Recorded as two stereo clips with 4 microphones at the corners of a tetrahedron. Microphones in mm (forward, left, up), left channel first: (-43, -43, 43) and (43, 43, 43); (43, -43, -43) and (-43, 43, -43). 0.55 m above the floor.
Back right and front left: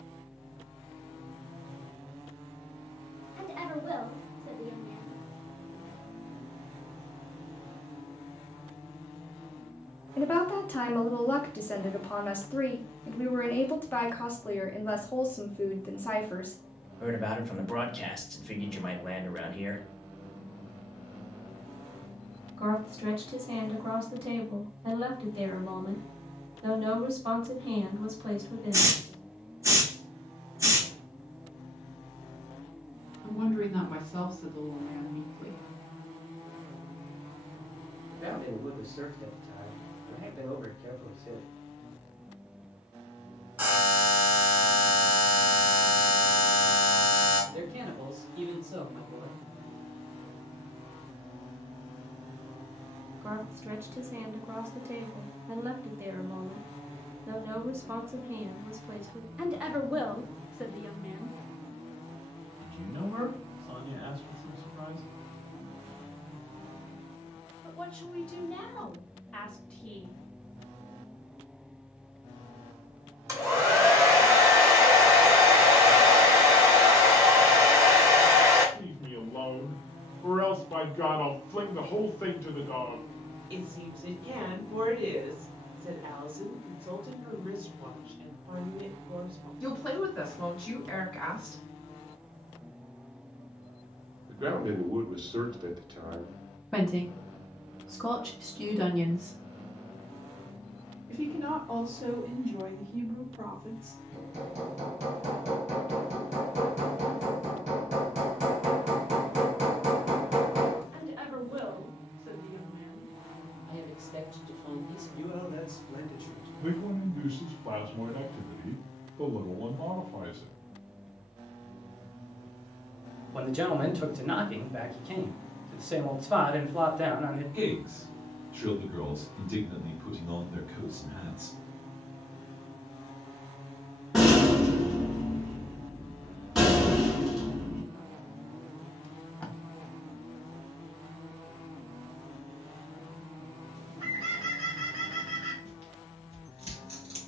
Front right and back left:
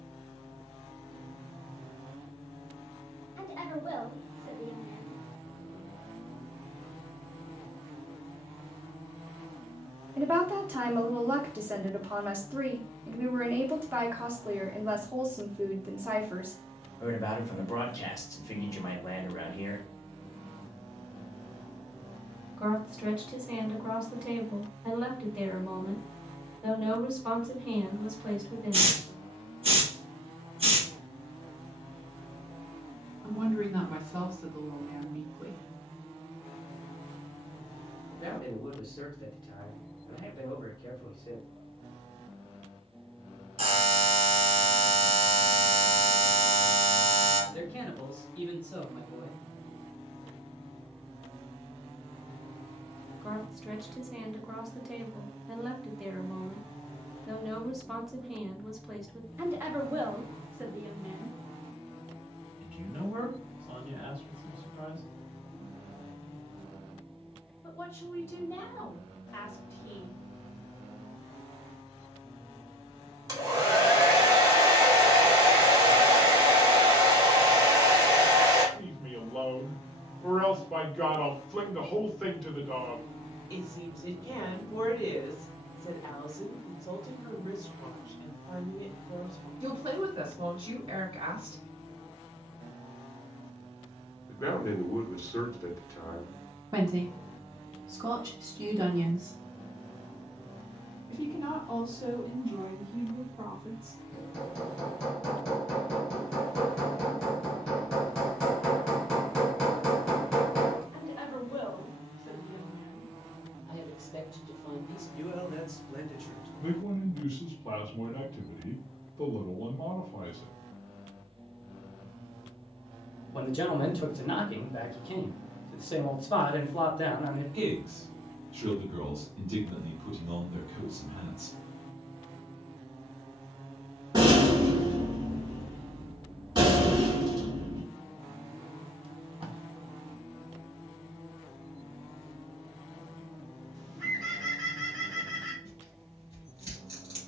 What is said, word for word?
And ever will, said the young man. And about that time a little luck descended upon us three, and we were enabled to buy costlier and less wholesome food than Cypher's. Heard about it from the broadcasts and figured you might land around here. Garth stretched his hand across the table and left it there a moment, though no responsive hand was placed within it. I'm wondering that myself, said the little man meekly. I found in the wood was searched at the time, and I have been over it carefully since. They're cannibals, even so, my boy. Garth stretched his hand across the table and left it there a moment, though no responsive hand was placed with it. And ever will, said the young man. Did you know her? Sonia asked with some surprise. But what shall we do now? Asked he. Leave me alone, or else, by God, I'll fling the whole thing to the dog. It seems it can, for it is, said Allison, consulting her wristwatch and finding it corresponded. You'll play with us, won't you? Eric asked. The ground in the wood was searched at the time. twenty. Scotch stewed onions. If you cannot also enjoy the Hebrew prophets, and ever will, said the young man. I had expected to find these. You held that splendid truth. The big one induces plasmoid activity, the little one modifies it. When the gentleman took to knocking, back he came, to the same old spot, and flopped down on his pigs, shrilled the girls, indignantly putting on their coats and hats.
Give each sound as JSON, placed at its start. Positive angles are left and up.
{"t": 3.4, "sound": "a woman speaking", "azimuth_deg": -45, "distance_m": 1.1}
{"t": 10.2, "sound": "a woman speaking", "azimuth_deg": 175, "distance_m": 0.7}
{"t": 17.0, "sound": "a man speaking", "azimuth_deg": -50, "distance_m": 0.8}
{"t": 22.6, "sound": "a woman speaking", "azimuth_deg": 55, "distance_m": 1.6}
{"t": 28.7, "sound": "a hiss", "azimuth_deg": 110, "distance_m": 0.7}
{"t": 33.2, "sound": "a woman speaking", "azimuth_deg": 170, "distance_m": 1.1}
{"t": 38.1, "sound": "a man speaking", "azimuth_deg": -15, "distance_m": 1.5}
{"t": 43.6, "sound": "a buzzer", "azimuth_deg": 120, "distance_m": 0.9}
{"t": 47.5, "sound": "a man speaking", "azimuth_deg": 30, "distance_m": 2.0}
{"t": 53.2, "sound": "a woman speaking", "azimuth_deg": 50, "distance_m": 0.6}
{"t": 59.4, "sound": "a woman speaking", "azimuth_deg": 110, "distance_m": 0.6}
{"t": 62.6, "sound": "a man speaking", "azimuth_deg": 55, "distance_m": 1.6}
{"t": 67.6, "sound": "a woman speaking", "azimuth_deg": -65, "distance_m": 0.9}
{"t": 73.3, "sound": "a hair dryer", "azimuth_deg": 95, "distance_m": 1.5}
{"t": 78.8, "sound": "a man speaking", "azimuth_deg": -125, "distance_m": 1.0}
{"t": 83.5, "sound": "a woman speaking", "azimuth_deg": 5, "distance_m": 1.5}
{"t": 89.6, "sound": "a woman speaking", "azimuth_deg": 145, "distance_m": 1.4}
{"t": 94.3, "sound": "a man speaking", "azimuth_deg": 10, "distance_m": 1.0}
{"t": 96.7, "sound": "a woman speaking", "azimuth_deg": 135, "distance_m": 0.7}
{"t": 101.1, "sound": "a woman speaking", "azimuth_deg": -5, "distance_m": 1.9}
{"t": 104.1, "sound": "hammering", "azimuth_deg": 40, "distance_m": 1.9}
{"t": 110.9, "sound": "a woman speaking", "azimuth_deg": 5, "distance_m": 1.7}
{"t": 113.7, "sound": "a woman speaking", "azimuth_deg": -5, "distance_m": 1.3}
{"t": 115.2, "sound": "a man speaking", "azimuth_deg": -125, "distance_m": 0.8}
{"t": 116.6, "sound": "a man speaking", "azimuth_deg": 0, "distance_m": 2.0}
{"t": 123.3, "sound": "a man speaking", "azimuth_deg": -35, "distance_m": 0.9}
{"t": 127.5, "sound": "a man speaking", "azimuth_deg": 120, "distance_m": 1.2}
{"t": 134.1, "sound": "a rattle", "azimuth_deg": 130, "distance_m": 1.1}
{"t": 139.0, "sound": "tape being pulled", "azimuth_deg": 150, "distance_m": 0.7}
{"t": 143.7, "sound": "a bird", "azimuth_deg": 35, "distance_m": 1.6}
{"t": 145.7, "sound": "tearing paper", "azimuth_deg": 10, "distance_m": 2.0}